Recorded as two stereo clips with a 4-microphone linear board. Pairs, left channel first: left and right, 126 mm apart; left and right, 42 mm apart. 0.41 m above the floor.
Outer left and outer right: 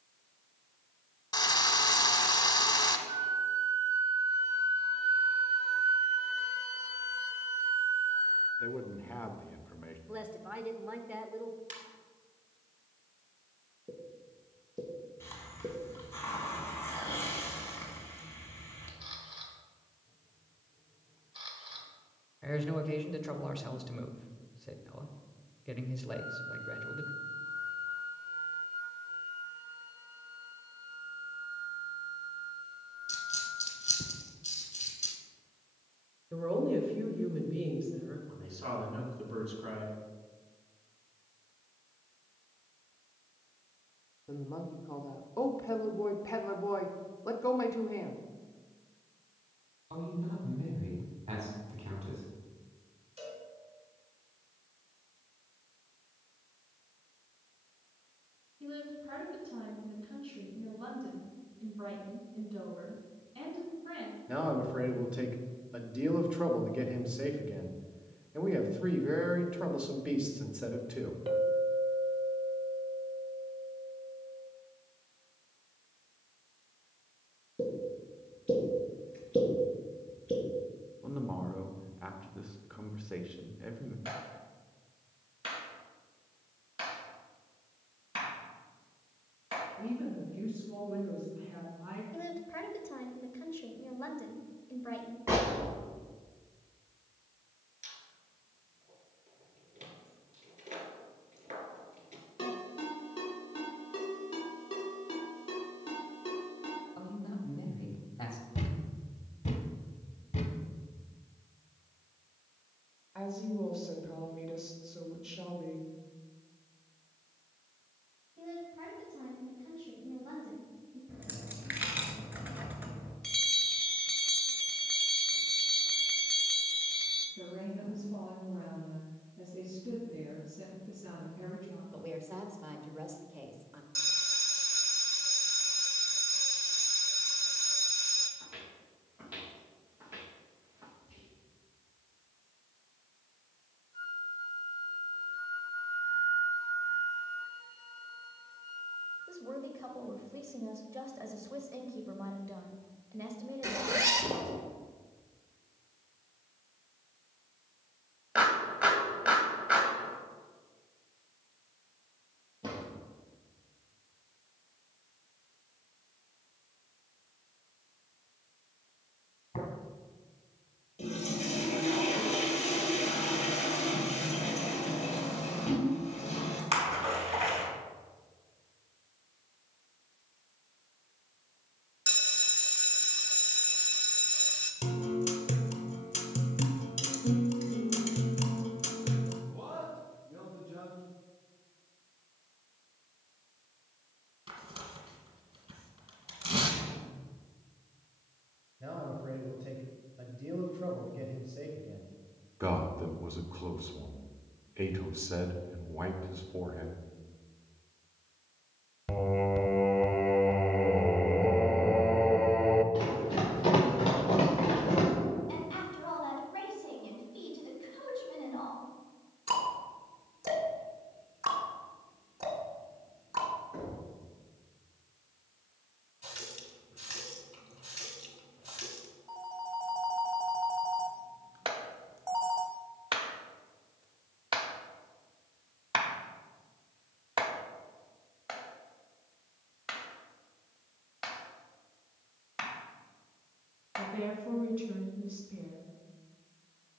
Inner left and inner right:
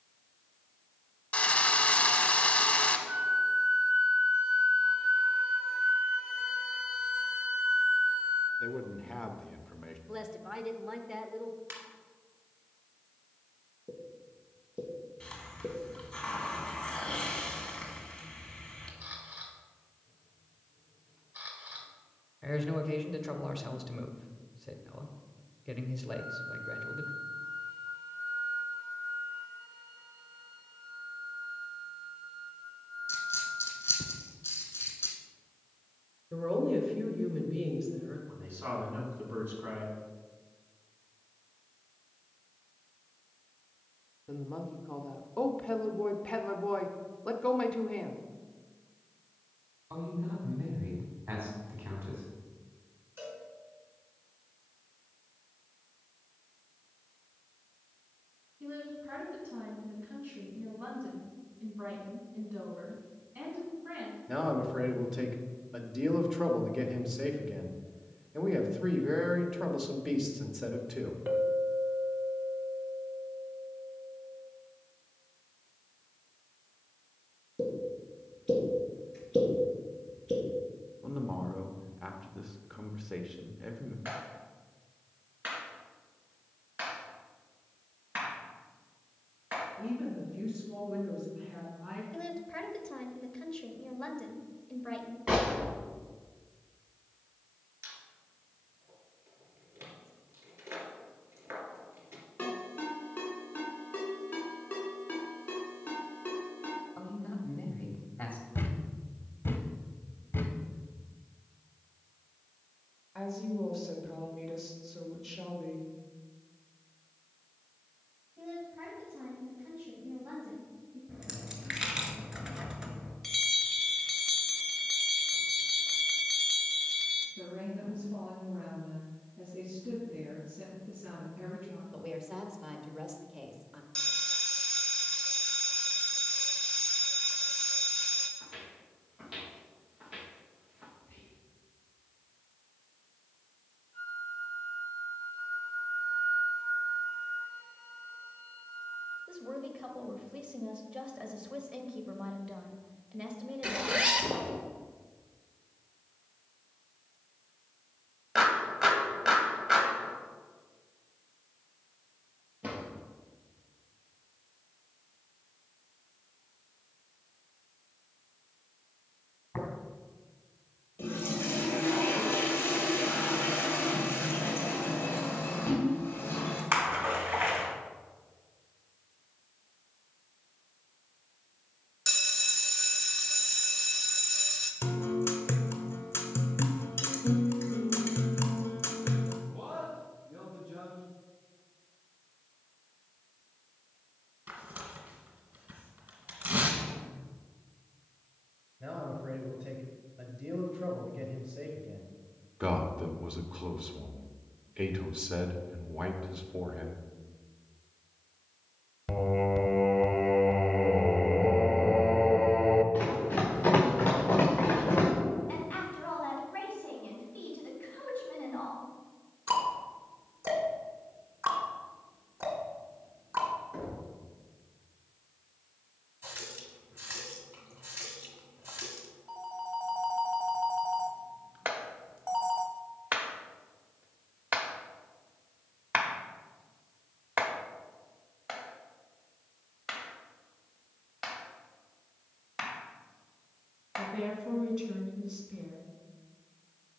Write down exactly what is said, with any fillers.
They wouldn't have the information. Blessed if I didn't like that little... There is no occasion to trouble ourselves to move, said Noah, getting his legs by gradual dip. There were only a few human beings there. When they saw the Nook, the birds cried. Then the monkey called out, "Oh, peddler boy, peddler boy, let go my two hands." "Are you not married?" asked the Countess. He lived part of the time in the country near London, in Brighton, in Dover, and in France. Now I'm afraid it will take a deal of trouble to get him safe again. And we have three very troublesome beasts instead of two. On the morrow, after this conversation, every man... Even the few small windows had I... He lived part of the time in the country near London, in Brighton. Are you not married? asked... As you will, said Palamedes, so it shall be. He lived part of the time in the country near London. The rain that was falling around them as they stood there, set with the sound of every drop. But we are satisfied to rest the case on... This worthy couple were fleecing us just as a Swiss innkeeper might have done, and estimated that... Judge. Now I'm afraid it will take a deal of trouble to get him safe again. God, that was a close one, Ato said and wiped his forehead. And after all that racing and fee to the coachman and all... I therefore returned in despair.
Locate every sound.
1.3 s a drill: 35° left (ahead or behind), 0.7 m
3.1 s a flute: 55° right (ahead or behind), 1.6 m
8.6 s a man speaking: 15° left (ahead or behind), 0.8 m
10.1 s a woman speaking: 10° right (ahead or behind), 0.8 m
11.7 s a ringtone: 85° right, 2 m
13.9 s a pop: 30° right (ahead or behind), 3 m
15.2 s a hiss: 20° left (ahead or behind), 1.7 m
19.0 s a camera shutter: 50° right (ahead or behind), 2.0 m
22.4 s a man speaking: centre (ahead or behind), 0.9 m
26.1 s a flute: 20° left (ahead or behind), 3.5 m
33.1 s a dropped coin: 80° left, 1.3 m
36.3 s a woman speaking: 15° right (ahead or behind), 1.3 m
38.3 s a man speaking: 55° right (ahead or behind), 3 m
44.3 s a woman speaking: 25° left (ahead or behind), 0.8 m
49.9 s a man speaking: 65° right (ahead or behind), 3 m
53.2 s a cowbell: 55° right (ahead or behind), 4.5 m
58.6 s a woman speaking: 50° right (ahead or behind), 3.5 m
64.3 s a man speaking: 10° right (ahead or behind), 1.3 m
71.3 s a clink: 50° right (ahead or behind), 0.9 m
77.6 s a pop: 10° left (ahead or behind), 3.5 m
81.0 s a man speaking: 5° right (ahead or behind), 0.8 m
84.0 s a clap: 45° right (ahead or behind), 4 m
89.8 s a woman speaking: 15° right (ahead or behind), 4.5 m
92.1 s a woman speaking: 20° left (ahead or behind), 1.2 m
95.3 s a gunshot: 20° right (ahead or behind), 3.5 m
97.8 s a squeak: 80° right, 2.5 m
102.4 s a ringtone: 45° left (ahead or behind), 3.5 m
107.0 s a man speaking: 40° left (ahead or behind), 2 m
108.5 s a thud: 70° left (ahead or behind), 0.9 m
113.2 s a woman speaking: 5° right (ahead or behind), 1.6 m
118.4 s a woman speaking: 40° right (ahead or behind), 3 m
121.1 s a dropped coin: 15° right (ahead or behind), 1.5 m
123.2 s a bell: 5° left (ahead or behind), 1.3 m
127.4 s a woman speaking: 35° right (ahead or behind), 4 m
131.9 s a woman speaking: 20° right (ahead or behind), 1.4 m
133.9 s a bell: 25° left (ahead or behind), 0.9 m
138.4 s footsteps: 5° right (ahead or behind), 3.5 m; by 140.9 s 25° right (ahead or behind), 2.0 m
141.0 s whispering: 50° left (ahead or behind), 4 m
143.9 s a flute: 35° left (ahead or behind), 3.5 m
149.3 s a woman speaking: 25° right (ahead or behind), 1.5 m
153.6 s a zipper: 25° right (ahead or behind), 1.1 m
158.3 s a clap: 10° right (ahead or behind), 2.0 m
162.6 s a drawer: 40° right (ahead or behind), 3 m
169.5 s tapping: 60° left (ahead or behind), 3.5 m
171.0 s a toilet flushing: 60° left (ahead or behind), 2.5 m
176.7 s a splash: 60° right (ahead or behind), 3 m
182.1 s a bell: 10° left (ahead or behind), 0.8 m
184.8 s a guitar: 80° left, 1.0 m
189.5 s a man speaking: 20° right (ahead or behind), 3.5 m
194.5 s tearing paper: 50° right (ahead or behind), 2 m
198.8 s a man speaking: 35° right (ahead or behind), 1.6 m
202.6 s a man speaking: 25° right (ahead or behind), 0.9 m
209.1 s singing: 5° left (ahead or behind), 0.7 m
212.9 s running footsteps: 40° left (ahead or behind), 4.5 m; by 215.1 s 55° left (ahead or behind), 4 m
215.5 s a woman speaking: 40° left (ahead or behind), 3 m
219.5 s ticking: 70° right (ahead or behind), 2.5 m
223.7 s knocking: 15° right (ahead or behind), 4.5 m
226.2 s a running tap: 75° right (ahead or behind), 1.7 m
229.3 s a phone ringing: 25° right (ahead or behind), 1.1 m
231.7 s a clap: 45° right (ahead or behind), 1.1 m
238.5 s a clap: centre (ahead or behind), 2.0 m
244.0 s a woman speaking: 10° right (ahead or behind), 3 m